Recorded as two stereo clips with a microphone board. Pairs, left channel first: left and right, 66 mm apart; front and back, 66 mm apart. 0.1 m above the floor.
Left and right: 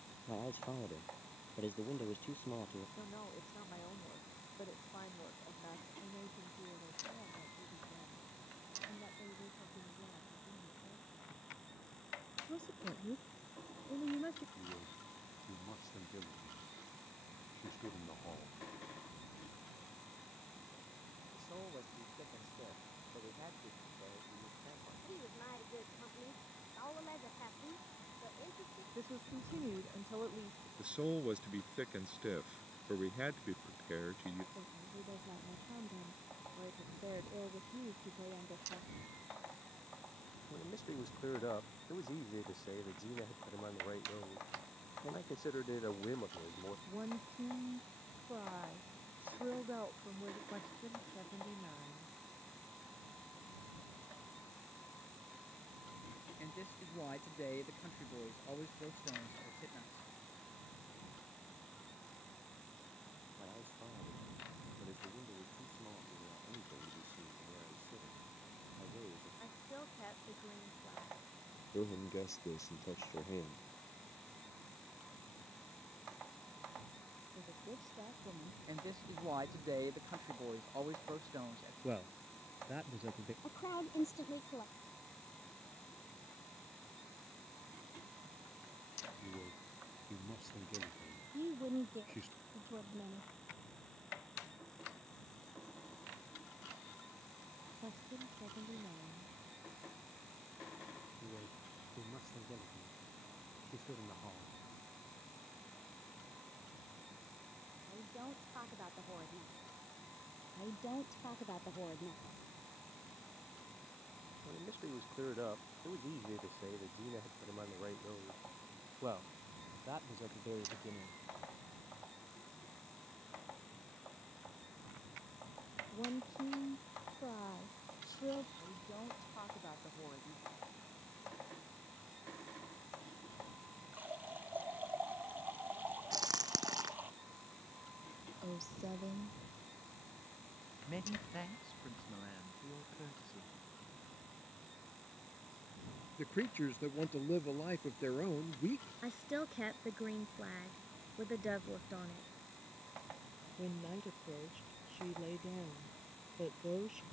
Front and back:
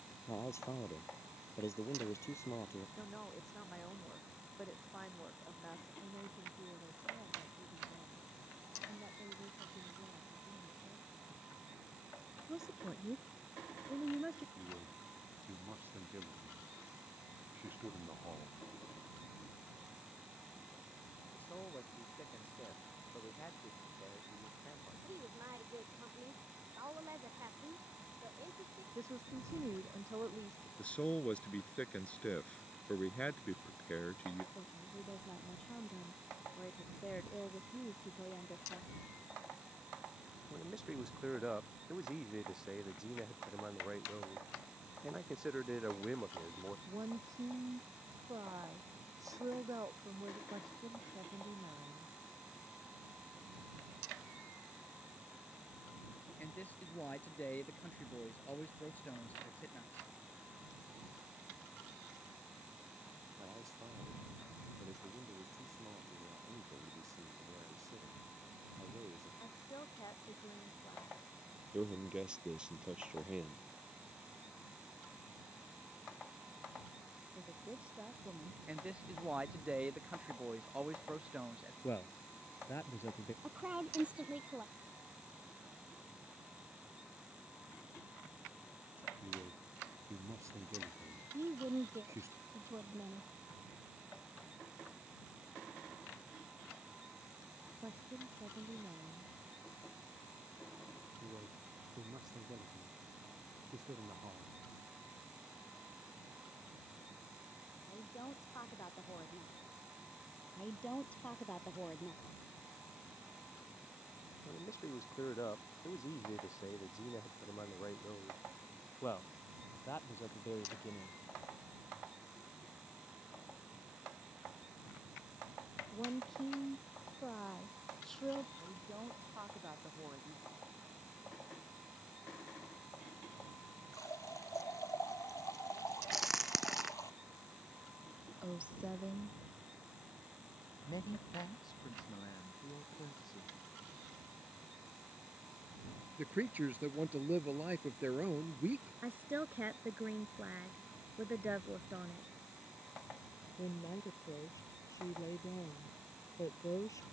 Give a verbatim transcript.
Miles followed him, but as the window was too small to No, no, it's not my own work, but it's fine work, a mess, and they can hear their child not eating well, and that may wake up Indiana and bring me cancer. We'll support you. Only you must... Yes, you must think ill of me. She stood in the hall. The soul was too sick and stiff, but we had to prepare to use Franklin. He was mighty good company. All the leather pappy. So interesting. This was continued until at least... The soul was to be thick and stiff, for we had to be prepared to use... Fortunately, there's not much harm done, or it had fared ill with you, Chico Yandeska. When the mystery was cleared up, it was easy to say that Xena had put him on the right road, and I considered it a whim of his more... One keen cry shrilled out from where the question seventy-nine. And this is why today the country boys always throw stones at a titmouse. My eyes followed him, but as the window was too small to allow anything to be seen from where I was sitting, I rose and... I still kept the green flower. Durham guessed this and touched her hand. Was a good stout woman. And this is why today the country boys always throw stones at... Well, that was at the... A crowd instantly collected. Yes, you must think ill of me. You wouldn't dare, She's... good many. Question seventy-nine. Yes, you must think ill of me. She stood in the hall. I don't talk about the horrid necklace. I don't talk about the horrid necklace. When the mystery was cleared up, it was easy to say that Xena had put him on the right road. Well, that was at the very beginning. One keen cry shrilled. I don't talk about the horrid necklace. Oh seven. Many thanks, Prince Moran, for your courtesy. The creatures that want to live a life of their own, weak. I still kept the green flag with a dove lift on it. When night approached, she lay down, but though she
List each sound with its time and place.
0.3 s a man speaking: 35° left
3.0 s a woman speaking: 85° left
6.0 s a woman speaking: 145° left
12.5 s a woman speaking: 120° left
14.6 s a man speaking: 120° left
21.3 s a man speaking: 65° right
25.0 s a woman speaking: 135° left
28.9 s a woman speaking: 140° right
30.8 s a man speaking: 40° right
34.5 s a woman speaking: 80° right
40.5 s a man speaking: 100° left
46.9 s a woman speaking: 150° right
50.5 s a woman speaking: straight behind
56.4 s a man speaking: 50° left
63.4 s a man speaking: 145° right
69.4 s a woman speaking: 25° left
71.7 s a man speaking: 105° left
77.3 s a woman speaking: 105° right
78.7 s a man speaking: 105° right
81.8 s a man speaking: 25° right
83.4 s a woman speaking: 110° left
89.2 s a man speaking: 175° left
91.3 s a woman speaking: 135° right
97.8 s a woman speaking: 115° right
101.2 s a man speaking: 175° left
107.9 s a woman speaking: 35° right
110.6 s a woman speaking: 65° left
114.5 s a man speaking: 35° right
119.0 s a man speaking: 50° right
125.9 s a woman speaking: 85° left
128.6 s a woman speaking: 125° left
133.9 s a running tap: 30° right
136.1 s a crack: 95° right
138.4 s a woman speaking: 110° right
140.8 s a man speaking: 10° left
146.2 s a man speaking: 130° left
149.0 s a woman speaking: 165° right
153.6 s a woman speaking: 10° right